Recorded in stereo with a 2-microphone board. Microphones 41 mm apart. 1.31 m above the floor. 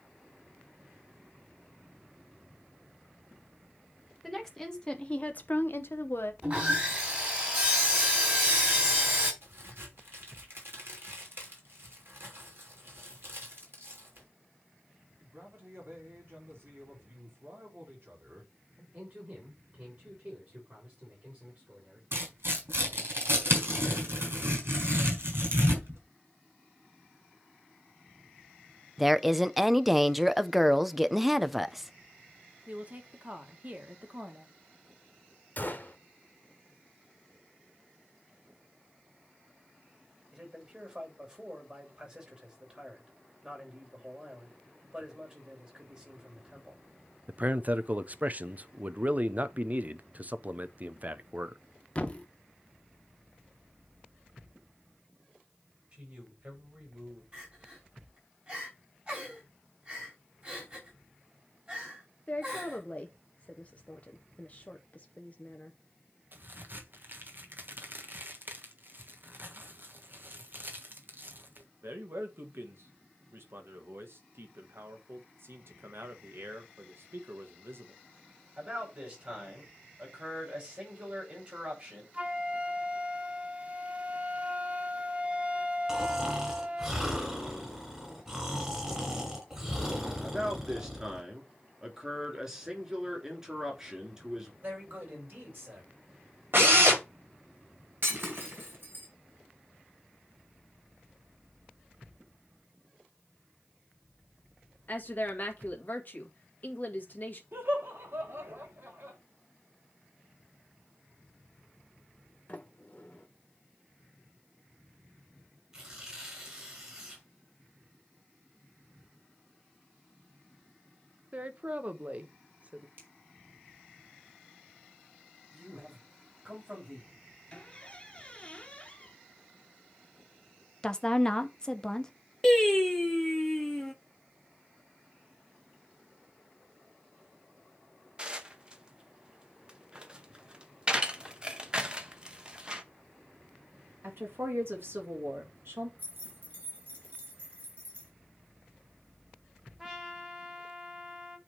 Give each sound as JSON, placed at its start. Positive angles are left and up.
{"t": 4.2, "sound": "a woman speaking", "side_deg": 0, "distance_m": 1.7}
{"t": 6.4, "sound": "sawing", "side_deg": -30, "distance_m": 3.0}
{"t": 9.4, "sound": "a crack", "side_deg": -60, "distance_m": 3.0}
{"t": 15.2, "sound": "a man speaking", "side_deg": -60, "distance_m": 4.0}
{"t": 18.9, "sound": "a man speaking", "side_deg": -30, "distance_m": 4.5}
{"t": 22.1, "sound": "tearing paper", "side_deg": -65, "distance_m": 3.0}
{"t": 29.0, "sound": "a woman speaking", "side_deg": -5, "distance_m": 0.5}
{"t": 32.7, "sound": "a woman speaking", "side_deg": -40, "distance_m": 1.5}
{"t": 35.6, "sound": "a gunshot", "side_deg": 45, "distance_m": 1.4}
{"t": 40.3, "sound": "a man speaking", "side_deg": -20, "distance_m": 3.0}
{"t": 47.3, "sound": "a man speaking", "side_deg": -45, "distance_m": 0.6}
{"t": 52.0, "sound": "a thud", "side_deg": 30, "distance_m": 0.9}
{"t": 55.9, "sound": "a man speaking", "side_deg": -30, "distance_m": 5.0}
{"t": 57.3, "sound": "crying", "side_deg": -30, "distance_m": 3.5}
{"t": 62.3, "sound": "a woman speaking", "side_deg": 35, "distance_m": 0.8}
{"t": 66.3, "sound": "a crack", "side_deg": -50, "distance_m": 1.3}
{"t": 71.8, "sound": "a man speaking", "side_deg": -70, "distance_m": 1.6}
{"t": 78.6, "sound": "a man speaking", "side_deg": -30, "distance_m": 5.0}
{"t": 82.1, "sound": "a flute", "side_deg": -30, "distance_m": 0.7}
{"t": 85.9, "sound": "snoring", "side_deg": -15, "distance_m": 3.0}
{"t": 90.2, "sound": "a man speaking", "side_deg": -10, "distance_m": 3.0}
{"t": 94.6, "sound": "a man speaking", "side_deg": -50, "distance_m": 5.5}
{"t": 96.5, "sound": "a drill", "side_deg": -60, "distance_m": 3.5}
{"t": 98.0, "sound": "breaking glass", "side_deg": -55, "distance_m": 5.0}
{"t": 104.9, "sound": "a woman speaking", "side_deg": 40, "distance_m": 1.8}
{"t": 107.5, "sound": "laughter", "side_deg": -75, "distance_m": 1.5}
{"t": 112.5, "sound": "a sliding door", "side_deg": 35, "distance_m": 1.5}
{"t": 115.7, "sound": "tearing paper", "side_deg": -20, "distance_m": 3.5}
{"t": 121.3, "sound": "a woman speaking", "side_deg": -35, "distance_m": 0.8}
{"t": 123.0, "sound": "a finger snap", "side_deg": -50, "distance_m": 3.0}
{"t": 125.5, "sound": "a man speaking", "side_deg": -15, "distance_m": 3.0}
{"t": 127.5, "sound": "a squeak", "side_deg": 25, "distance_m": 1.5}
{"t": 130.8, "sound": "a woman speaking", "side_deg": 20, "distance_m": 0.9}
{"t": 132.4, "sound": "singing", "side_deg": 0, "distance_m": 2.0}
{"t": 138.2, "sound": "dishes clattering", "side_deg": -25, "distance_m": 0.9}
{"t": 144.0, "sound": "a woman speaking", "side_deg": -65, "distance_m": 2.0}
{"t": 146.0, "sound": "keys jangling", "side_deg": -50, "distance_m": 3.0}
{"t": 149.8, "sound": "a trumpet", "side_deg": -10, "distance_m": 1.4}